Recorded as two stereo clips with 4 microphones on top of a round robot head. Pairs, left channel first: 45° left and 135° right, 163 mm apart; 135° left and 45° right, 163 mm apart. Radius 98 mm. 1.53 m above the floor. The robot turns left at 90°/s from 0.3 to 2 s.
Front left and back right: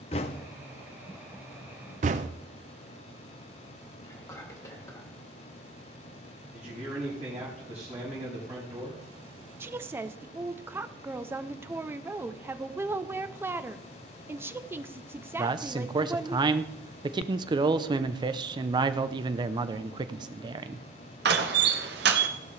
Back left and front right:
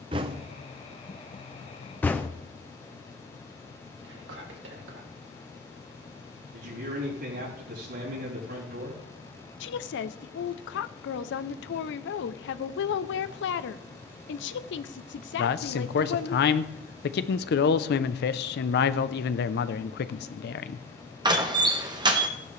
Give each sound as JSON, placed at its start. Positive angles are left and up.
{"t": 0.1, "sound": "knocking", "azimuth_deg": 5, "distance_m": 0.5}
{"t": 4.0, "sound": "whispering", "azimuth_deg": -30, "distance_m": 3.0}
{"t": 6.5, "sound": "a man speaking", "azimuth_deg": -55, "distance_m": 5.0}
{"t": 9.6, "sound": "a woman speaking", "azimuth_deg": 145, "distance_m": 0.7}
{"t": 15.4, "sound": "a man speaking", "azimuth_deg": 160, "distance_m": 0.7}
{"t": 21.2, "sound": "a door slam", "azimuth_deg": -105, "distance_m": 1.0}